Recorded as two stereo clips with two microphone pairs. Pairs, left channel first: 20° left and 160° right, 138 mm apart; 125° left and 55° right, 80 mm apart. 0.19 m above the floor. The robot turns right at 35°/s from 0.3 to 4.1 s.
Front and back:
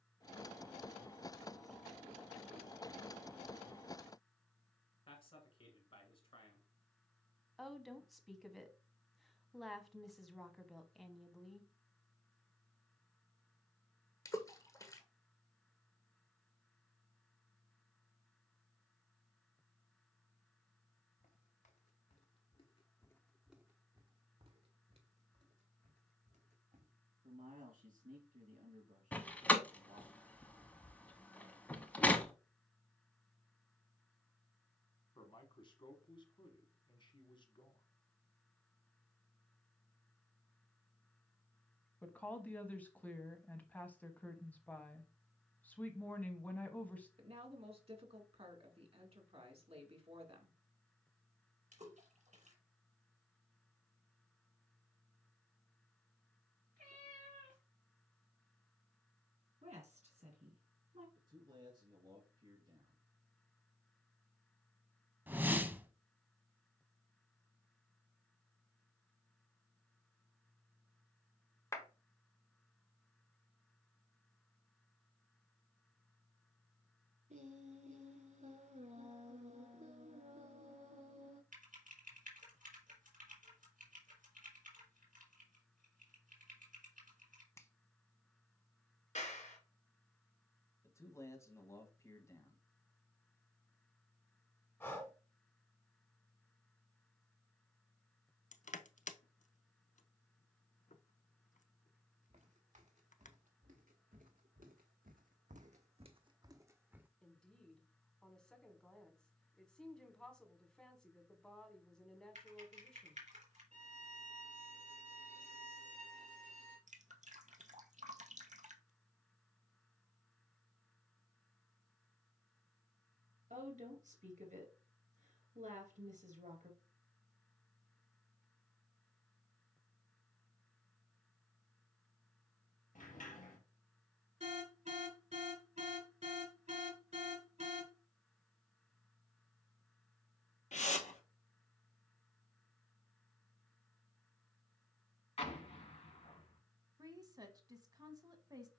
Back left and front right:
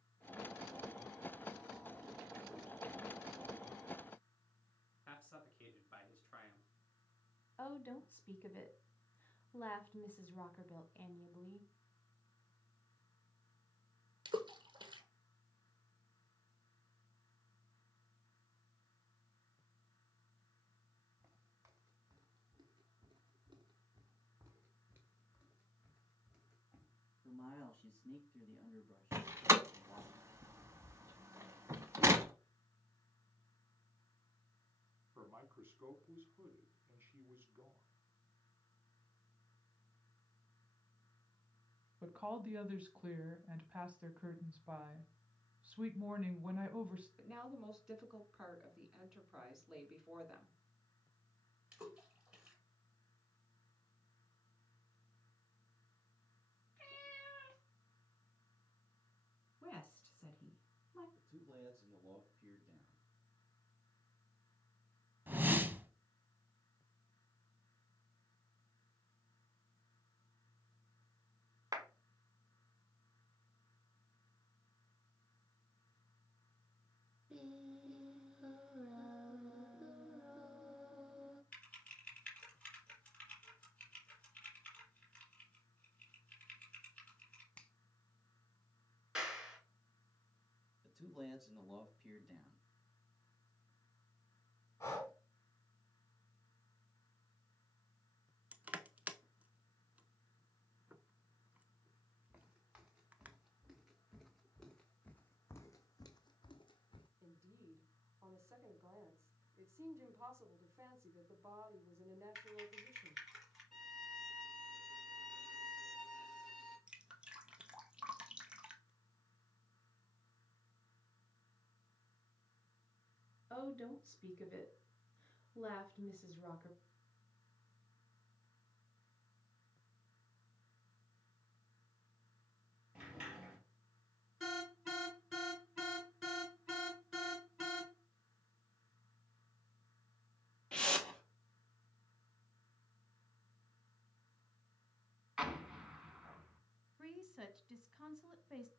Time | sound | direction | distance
5.1 | a man speaking | 55° left | 2 m
7.6 | a woman speaking | 110° left | 1.0 m
14.2 | a splash | 45° right | 1.0 m
21.2 | footsteps | 5° left | 1.9 m
27.2 | a man speaking | 160° right | 4 m
29.1 | a door slam | 50° right | 0.9 m
35.1 | a man speaking | 10° right | 1.4 m
42.0 | a woman speaking | 30° right | 1.0 m
47.2 | a woman speaking | 135° right | 2.5 m
51.7 | a splash | 135° right | 4.5 m
56.8 | a cat meowing | 155° right | 3.5 m
59.6 | a woman speaking | 170° right | 2.5 m
61.1 | a man speaking | 120° right | 2.5 m
65.3 | a whoosh | 95° right | 0.6 m
71.7 | a clap | 40° right | 1.2 m
77.3 | singing | 135° right | 0.9 m
81.5 | typing on a keyboard | 160° right | 4 m
87.6 | a finger snap | 65° left | 0.8 m
89.2 | a clap | 25° left | 2.5 m
90.8 | a man speaking | 30° left | 1.1 m
94.8 | breathing | 85° left | 1.5 m
98.5 | crushing | 15° left | 0.6 m
102.3 | footsteps | 130° right | 2 m
107.2 | a woman speaking | 60° right | 1.3 m
112.3 | typing on a keyboard | 145° right | 3.5 m
113.7 | a violin | 150° right | 1.9 m
116.9 | dripping | 135° right | 0.9 m
123.5 | a woman speaking | 165° right | 2.5 m
132.9 | a sliding door | 20° left | 3 m
134.4 | an alarm | 140° right | 3.5 m
140.7 | a whoosh | 50° left | 1.3 m
145.4 | an explosion | 25° left | 1.4 m
147.0 | a woman speaking | 130° right | 1.1 m